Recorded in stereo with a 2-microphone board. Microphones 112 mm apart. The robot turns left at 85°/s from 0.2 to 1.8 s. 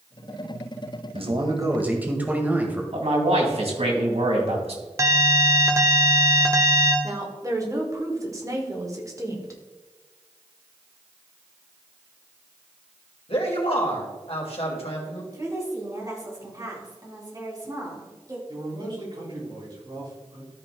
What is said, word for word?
As long ago as eighteen twenty-nine for... But my wife is greatly worried about this. Now, there is no proof that Snayville is extinct. There you are! Alf shouted triumphantly. Through this sea no vessels can pass, unless very small. It... You are mostly country boys, rough,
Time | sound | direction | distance
1.1 | a man speaking | 105° right | 1.5 m
2.9 | a man speaking | 65° right (ahead or behind) | 2.5 m
5.0 | an alarm | 25° right (ahead or behind) | 1.2 m
7.0 | a woman speaking | 30° right (ahead or behind) | 1.5 m
13.3 | a man speaking | 60° left (ahead or behind) | 2.5 m
15.3 | a woman speaking | 30° right (ahead or behind) | 3 m
18.5 | a man speaking | 45° right (ahead or behind) | 4 m